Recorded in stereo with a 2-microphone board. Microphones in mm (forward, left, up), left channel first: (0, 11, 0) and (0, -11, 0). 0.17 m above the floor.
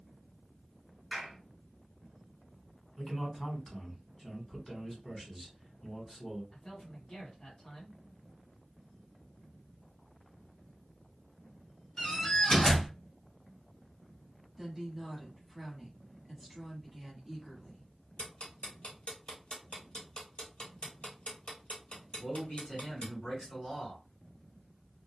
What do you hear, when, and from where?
1.1 s a clap: 15° right (ahead or behind), 1.6 m
3.0 s a man speaking: 10° left (ahead or behind), 1.0 m
6.5 s a man speaking: 20° left (ahead or behind), 1.2 m
12.0 s a door slam: 35° left (ahead or behind), 1.2 m
14.6 s a woman speaking: 10° right (ahead or behind), 1.0 m
18.2 s ticking: 65° left (ahead or behind), 1.2 m
22.2 s a man speaking: 45° left (ahead or behind), 1.8 m